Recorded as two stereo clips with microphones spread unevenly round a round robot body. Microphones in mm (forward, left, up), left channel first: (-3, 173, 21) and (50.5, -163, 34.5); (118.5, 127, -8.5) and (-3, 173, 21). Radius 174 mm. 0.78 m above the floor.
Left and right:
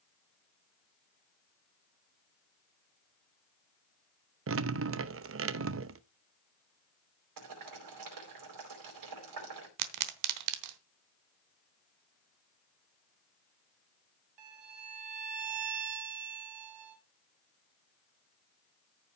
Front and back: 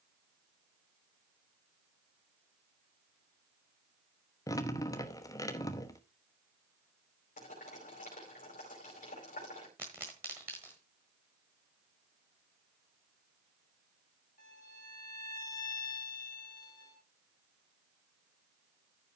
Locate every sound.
4.5 s dripping: 50° right, 0.8 m
7.4 s boiling: 50° right, 4.5 m
9.8 s a pop: 120° right, 1.0 m
14.4 s a violin: 75° right, 2.5 m